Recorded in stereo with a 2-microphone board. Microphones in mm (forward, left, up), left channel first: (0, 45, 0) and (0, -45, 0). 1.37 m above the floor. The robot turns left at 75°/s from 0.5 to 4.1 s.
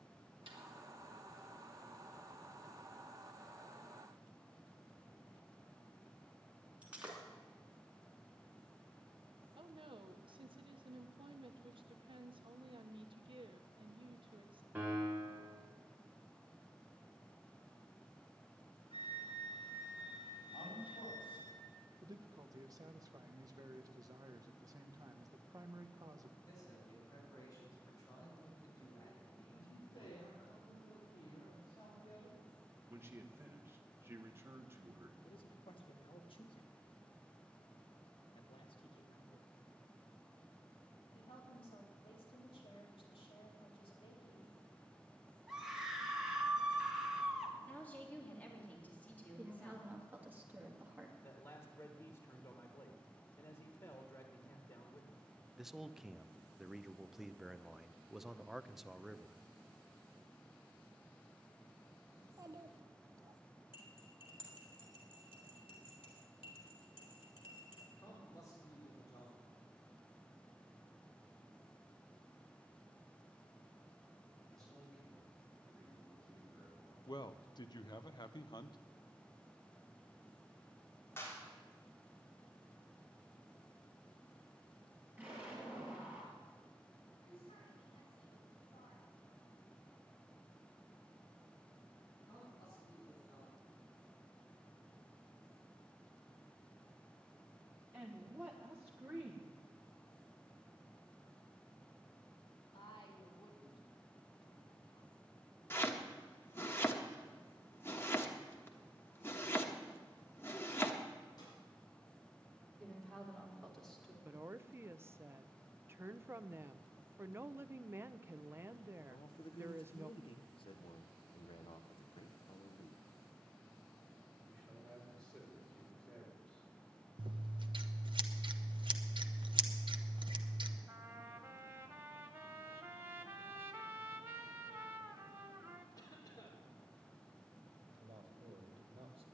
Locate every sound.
0.5 s a snare drum: 85° right, 2.5 m
6.8 s breaking glass: 15° right (ahead or behind), 3 m
9.6 s a woman speaking: 70° right (ahead or behind), 0.9 m
14.8 s a piano: 20° right (ahead or behind), 3 m
18.9 s a flute: 70° left (ahead or behind), 2.5 m
20.5 s a man speaking: 75° left (ahead or behind), 7 m
22.0 s a man speaking: 40° right (ahead or behind), 1.1 m
26.4 s a man speaking: 35° left (ahead or behind), 7 m
29.5 s a man speaking: 55° left (ahead or behind), 3.5 m
32.9 s a man speaking: 25° right (ahead or behind), 1.3 m
35.2 s a man speaking: 75° left (ahead or behind), 1.6 m
41.1 s a woman speaking: 80° left, 2.5 m
45.5 s a scream: 5° right (ahead or behind), 3 m
47.7 s a woman speaking: 15° left (ahead or behind), 3 m
49.4 s a woman speaking: 20° right (ahead or behind), 2 m
51.2 s a man speaking: 35° left (ahead or behind), 1.3 m
55.6 s a man speaking: 5° right (ahead or behind), 0.6 m
62.2 s a child speaking: 40° right (ahead or behind), 0.5 m
63.7 s cutlery clinking: 75° left (ahead or behind), 2.5 m
68.0 s a man speaking: 45° left (ahead or behind), 3.5 m
74.5 s a man speaking: 5° left (ahead or behind), 7.5 m
77.1 s a man speaking: 50° left (ahead or behind), 0.7 m
81.2 s a clap: 30° left (ahead or behind), 3 m
85.2 s an explosion: 15° right (ahead or behind), 8 m
87.2 s a woman speaking: 75° left (ahead or behind), 6.5 m
92.2 s a man speaking: 50° left (ahead or behind), 9 m
97.9 s a woman speaking: 20° right (ahead or behind), 1.5 m
102.7 s a woman speaking: 70° left (ahead or behind), 4 m
105.7 s chopping: 25° left (ahead or behind), 1.1 m
111.4 s a snare drum: 50° left (ahead or behind), 6.5 m
112.8 s a woman speaking: 5° left (ahead or behind), 3.5 m
114.2 s a woman speaking: 25° right (ahead or behind), 0.5 m
119.1 s a man speaking: 75° left (ahead or behind), 0.8 m
124.5 s a man speaking: 10° left (ahead or behind), 4.5 m
127.2 s scissors: 65° right (ahead or behind), 0.8 m
130.9 s a trumpet: 25° right (ahead or behind), 1.2 m
135.9 s a cough: 45° left (ahead or behind), 4 m
138.0 s a man speaking: 80° right, 1.4 m